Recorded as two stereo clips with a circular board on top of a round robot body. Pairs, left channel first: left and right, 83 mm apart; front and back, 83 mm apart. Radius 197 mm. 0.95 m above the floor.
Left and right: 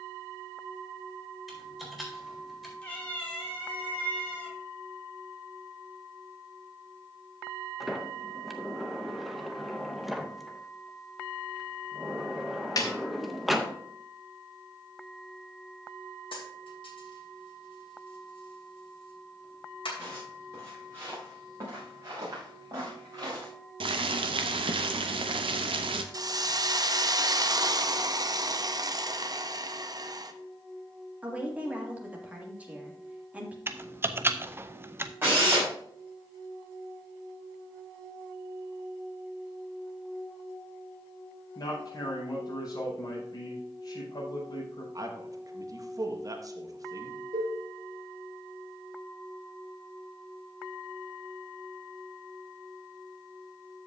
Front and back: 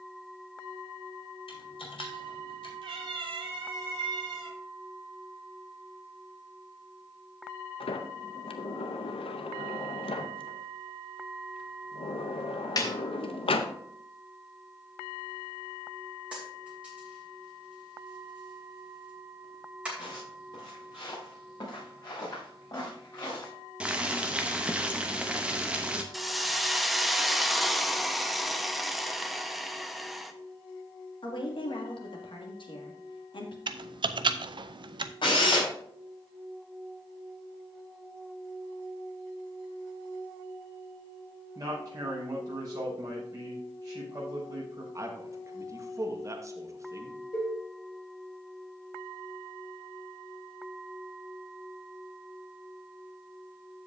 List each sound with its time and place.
1.5 s typing on a keyboard: 5° right, 4 m
2.8 s a cat meowing: 160° left, 5.5 m
7.8 s a sliding door: straight ahead, 0.6 m
12.8 s a snare drum: 45° left, 0.6 m
16.3 s a dropped coin: 105° left, 3 m
20.0 s footsteps: 25° right, 4 m; by 23.5 s 45° right, 6 m
23.8 s boiling: 100° right, 0.7 m
26.1 s a hiss: 90° right, 1.1 m
31.2 s a woman speaking: 15° right, 2.5 m
33.7 s typing on a keyboard: 150° right, 0.6 m
35.2 s a drill: 25° right, 5 m
41.5 s a man speaking: 135° left, 5.5 m
45.0 s a man speaking: 130° right, 1.4 m
47.3 s a cowbell: 50° right, 4 m